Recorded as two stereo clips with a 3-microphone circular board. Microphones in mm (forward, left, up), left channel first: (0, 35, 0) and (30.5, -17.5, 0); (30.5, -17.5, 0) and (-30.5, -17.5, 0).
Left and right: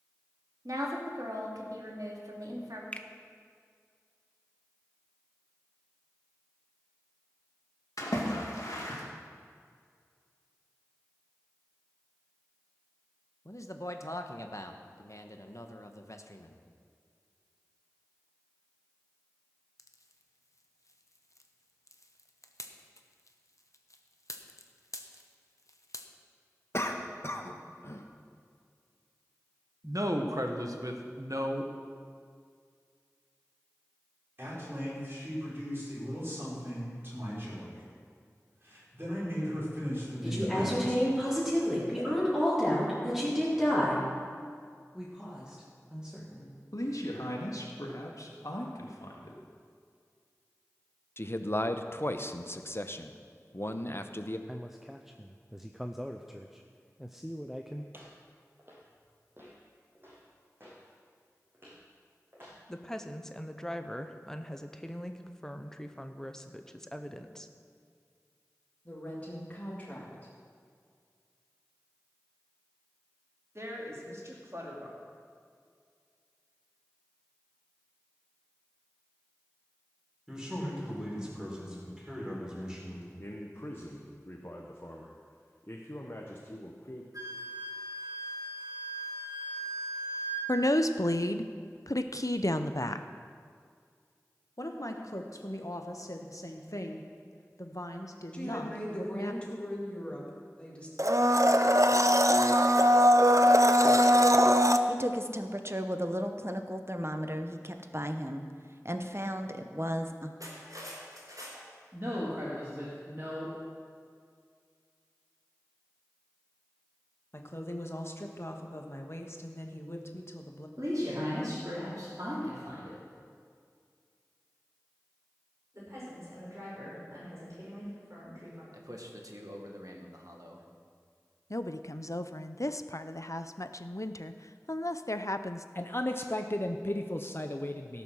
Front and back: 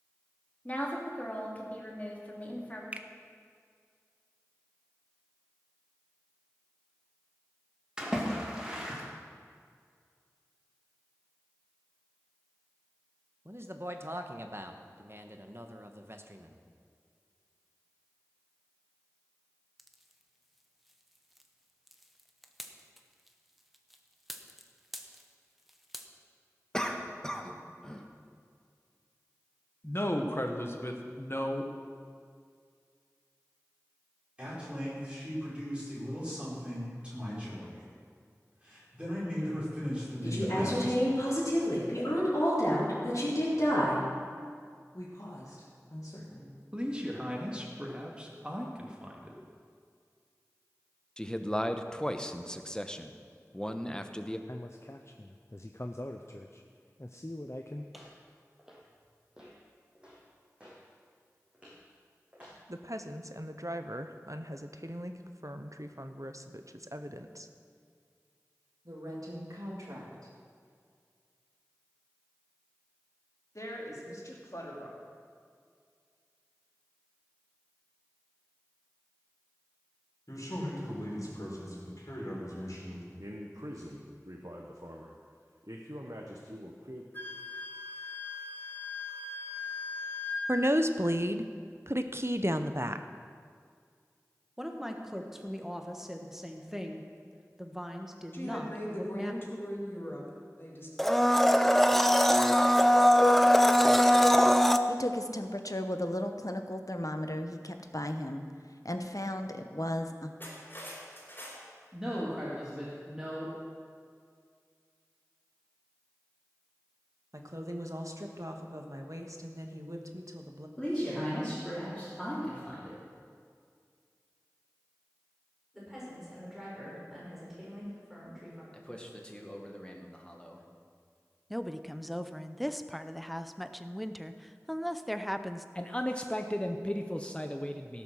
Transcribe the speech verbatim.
Now that the girl could be removed from the infirmary. What is the boy talking about? Demanded another of the vestrymen. No, cried Elizabeth, no. At length she produced a little something to my joy. Then I made her finish the Did you ascertain positively, beyond all doubt, that she did die? We paused, uncertain. Please, your highness, perhaps I can find it. She had lied twice in succession, one after the... I must catch him as he comes out of church, and see what I can... The peasants and the driver unhesitatingly confirmed Trifon Borisovich's evidence. The renting contract. There is Mister Clutterbuck. He was shown into the lady's presence and carried out his mission. In prison, replied the farmer. If your majesty will please... For nosebleed, put a key down the back. One of my clerks from the office said the same thing. The Vines did she not. She had made the grand tour in Europe. They just... We took his temperature with a little clinical thermometer he kept by him, and found it was a... No, cried Elizabeth, no. My clothing was all stripped off above my waist, and then he whipped me till the blood... Please, your highness, perhaps I can find it. The peasants and the driver unhesitatingly confirmed Trifon. I pushed the two over the rim of the hollow. Nobody comes over in this part of the house much in winter, unless there happens... An unexpected and pitiful sight awaited me.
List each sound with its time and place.
0.7 s a woman speaking: 65° right, 2.5 m
2.9 s a finger snap: 155° left, 0.6 m
8.0 s a splash: 100° left, 2.5 m
13.4 s a man speaking: 140° left, 0.9 m
19.8 s a pop: 90° left, 0.8 m
26.7 s a cough: 80° left, 1.3 m
29.8 s a man speaking: 45° right, 1.3 m
34.4 s a man speaking: 110° right, 5.5 m
40.2 s a woman speaking: 25° left, 4 m
44.9 s a woman speaking: 15° left, 1.8 m
46.7 s a man speaking: 110° left, 1.7 m
51.2 s a man speaking: 75° left, 0.8 m
54.5 s a man speaking: 25° left, 0.5 m
57.9 s footsteps: 95° right, 2 m; by 62.5 s 110° right, 6 m
62.7 s a woman speaking: 160° right, 0.8 m
68.8 s a woman speaking: 175° right, 1.9 m
73.5 s a woman speaking: 25° right, 2.5 m
80.3 s a man speaking: 20° left, 4.5 m
83.2 s a man speaking: 170° left, 1.1 m
87.1 s a flute: 50° right, 3.5 m
90.5 s a woman speaking: 140° left, 0.6 m
94.6 s a woman speaking: 95° left, 1.2 m
98.3 s a woman speaking: 50° left, 2.5 m
101.0 s a blender: 85° right, 0.5 m
104.9 s a woman speaking: 15° right, 0.8 m
110.4 s cutlery clinking: 55° right, 3.5 m
111.9 s a man speaking: 100° right, 1.9 m
117.3 s a woman speaking: 160° left, 1.3 m
120.8 s a man speaking: 85° right, 3 m
125.7 s a woman speaking: 95° right, 6.5 m
128.7 s a man speaking: 70° right, 1.7 m
131.5 s a woman speaking: 90° left, 0.5 m
135.8 s a man speaking: 70° left, 0.6 m